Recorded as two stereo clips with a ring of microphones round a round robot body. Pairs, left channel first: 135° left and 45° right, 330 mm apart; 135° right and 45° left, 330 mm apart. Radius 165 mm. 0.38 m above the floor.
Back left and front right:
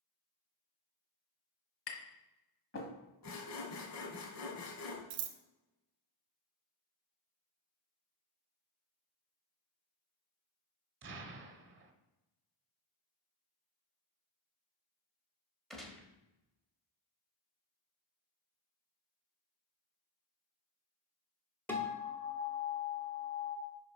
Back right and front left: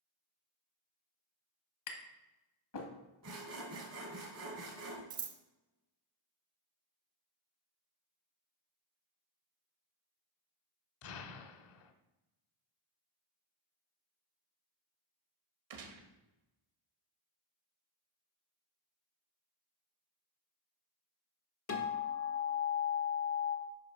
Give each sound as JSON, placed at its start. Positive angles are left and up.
{"t": 1.9, "sound": "tapping", "azimuth_deg": -170, "distance_m": 1.7}
{"t": 3.2, "sound": "sawing", "azimuth_deg": 90, "distance_m": 2.0}
{"t": 5.1, "sound": "scissors", "azimuth_deg": -20, "distance_m": 1.0}
{"t": 11.0, "sound": "an explosion", "azimuth_deg": -105, "distance_m": 0.9}
{"t": 15.7, "sound": "a gunshot", "azimuth_deg": 45, "distance_m": 1.4}
{"t": 21.7, "sound": "a guitar", "azimuth_deg": -145, "distance_m": 1.3}